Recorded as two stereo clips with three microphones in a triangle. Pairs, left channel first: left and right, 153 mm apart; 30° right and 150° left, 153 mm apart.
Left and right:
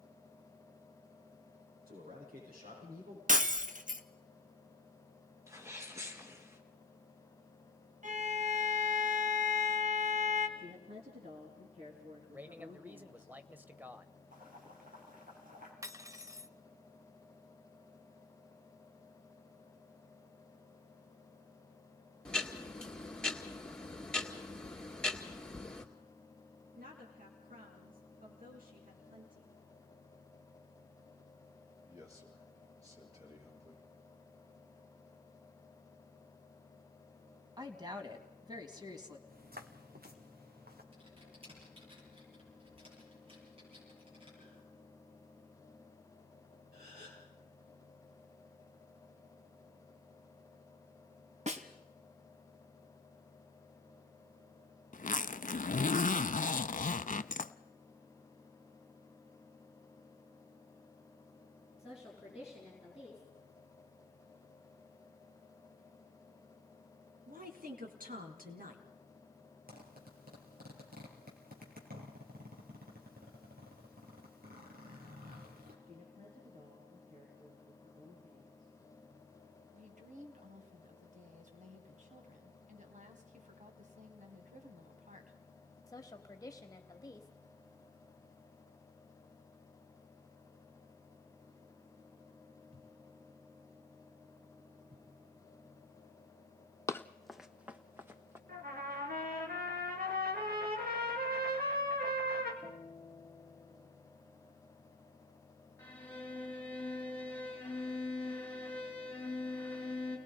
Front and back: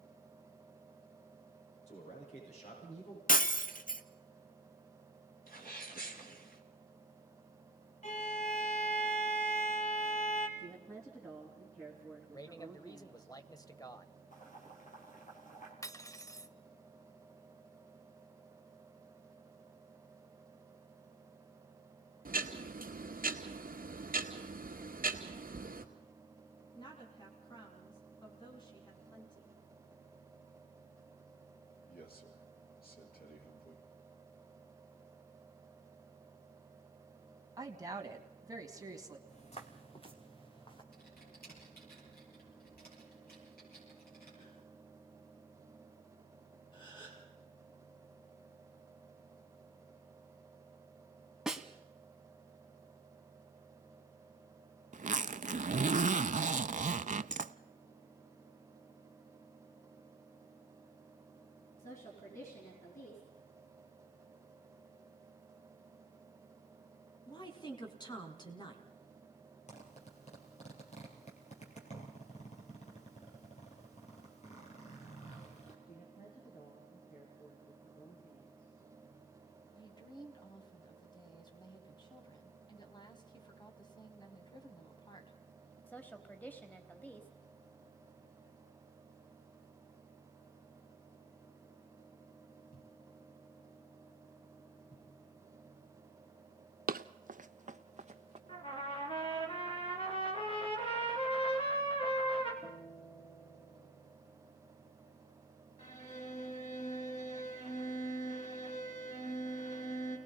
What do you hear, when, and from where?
1.9 s a man speaking: 75° right, 9.5 m
3.3 s breaking glass: 60° right, 1.0 m
5.5 s a sneeze: 20° right, 4 m
8.0 s a violin: 65° right, 1.9 m
10.6 s a woman speaking: 115° right, 3.5 m
12.3 s a man speaking: 30° right, 0.9 m
14.3 s boiling: 65° right, 4.5 m
15.8 s cutlery clinking: 60° right, 0.6 m
22.2 s ticking: 175° left, 2.0 m
26.8 s a woman speaking: 90° right, 3 m
31.9 s a man speaking: 25° right, 6.5 m
37.6 s a woman speaking: 145° right, 2.5 m
39.3 s footsteps: 75° right, 1.6 m; by 40.8 s 90° right, 3 m
40.9 s typing on a keyboard: 40° right, 8 m
46.7 s a gasp: 90° right, 5 m
51.5 s a snare drum: 125° right, 1.4 m
54.9 s a zipper: 120° left, 0.5 m
61.8 s a woman speaking: 5° right, 4.5 m
67.3 s a woman speaking: 90° right, 3.5 m
69.7 s a zipper: 75° right, 4.5 m
75.8 s a woman speaking: 55° right, 5 m
79.7 s a woman speaking: 85° right, 2.5 m
85.9 s a woman speaking: 40° left, 1.3 m
92.7 s a thud: 40° right, 6.5 m
96.9 s running footsteps: 160° left, 0.6 m; by 98.4 s 160° right, 1.8 m
98.5 s a trumpet: 85° right, 3 m
102.6 s a guitar: 40° left, 1.6 m
105.8 s a violin: 15° left, 4 m